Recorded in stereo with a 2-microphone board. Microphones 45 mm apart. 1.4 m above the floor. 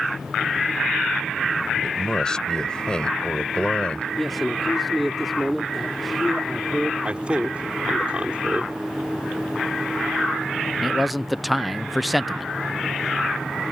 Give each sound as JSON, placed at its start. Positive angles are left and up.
{"t": 1.8, "sound": "a man speaking", "side_deg": 15}
{"t": 4.2, "sound": "a man speaking", "side_deg": 0}
{"t": 7.0, "sound": "a man speaking", "side_deg": -30}
{"t": 10.8, "sound": "a man speaking", "side_deg": 0}